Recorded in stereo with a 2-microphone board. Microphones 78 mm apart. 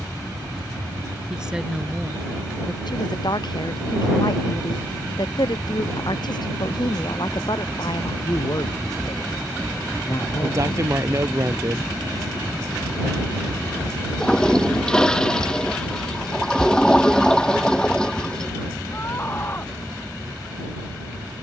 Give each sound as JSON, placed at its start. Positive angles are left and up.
{"t": 1.3, "sound": "a woman speaking", "side_deg": -10}
{"t": 2.9, "sound": "a woman speaking", "side_deg": 70}
{"t": 8.2, "sound": "a man speaking", "side_deg": 50}
{"t": 10.4, "sound": "a man speaking", "side_deg": -40}
{"t": 14.2, "sound": "a toilet flushing", "side_deg": 10}
{"t": 18.9, "sound": "a scream", "side_deg": 25}